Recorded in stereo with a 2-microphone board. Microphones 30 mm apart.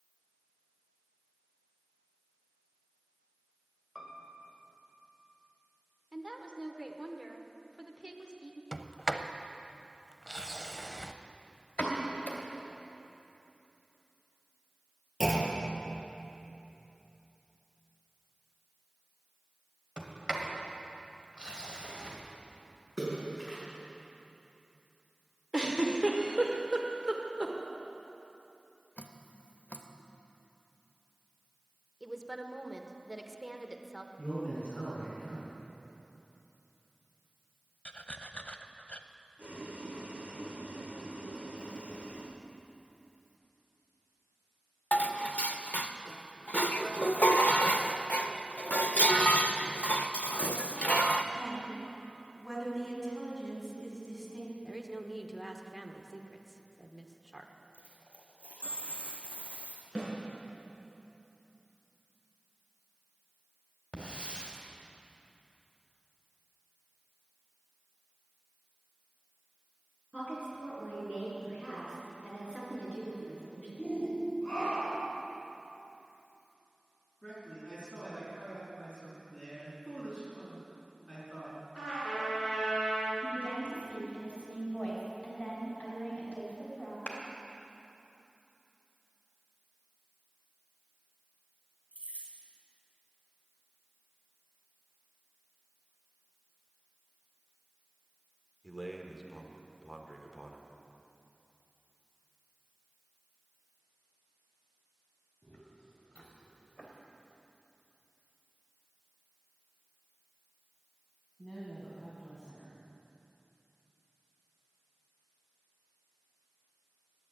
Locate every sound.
4.0 s a piano: centre (ahead or behind), 1.7 m
6.1 s a woman speaking: 30° right (ahead or behind), 1.1 m
8.7 s a sliding door: 20° left (ahead or behind), 0.6 m
11.8 s a pop: 40° left (ahead or behind), 2 m
15.2 s a clunk: 5° right (ahead or behind), 2.5 m
20.0 s a sliding door: 25° right (ahead or behind), 1.6 m
23.0 s a splash: 10° right (ahead or behind), 4.5 m
25.5 s a giggle: 30° right (ahead or behind), 1.3 m
29.0 s dripping: 50° left (ahead or behind), 0.7 m
32.0 s a woman speaking: 20° right (ahead or behind), 0.9 m
34.2 s a man speaking: 30° left (ahead or behind), 4.5 m
37.9 s breathing: 45° left (ahead or behind), 0.5 m
39.4 s boiling: 45° right (ahead or behind), 1.1 m
44.9 s dishes clattering: 45° left (ahead or behind), 0.6 m
51.3 s a woman speaking: 5° right (ahead or behind), 3.5 m
54.6 s a woman speaking: 5° right (ahead or behind), 0.9 m
57.7 s a dropped coin: 45° right (ahead or behind), 1.6 m
60.0 s a snare drum: 20° right (ahead or behind), 4.5 m
63.9 s a hiss: 30° left (ahead or behind), 2.5 m
70.1 s a woman speaking: 30° right (ahead or behind), 5 m
73.8 s a shout: 25° left (ahead or behind), 5 m
77.2 s a man speaking: 15° left (ahead or behind), 4.5 m
81.8 s a trumpet: 15° left (ahead or behind), 5 m
83.2 s a woman speaking: 30° left (ahead or behind), 3.5 m
87.1 s a clap: 40° left (ahead or behind), 1.8 m
91.9 s keys jangling: 45° right (ahead or behind), 3 m
98.6 s a man speaking: 10° left (ahead or behind), 1.2 m
105.4 s footsteps: 40° left (ahead or behind), 3 m; by 107.3 s 30° left (ahead or behind), 4 m
111.4 s a woman speaking: 5° right (ahead or behind), 3 m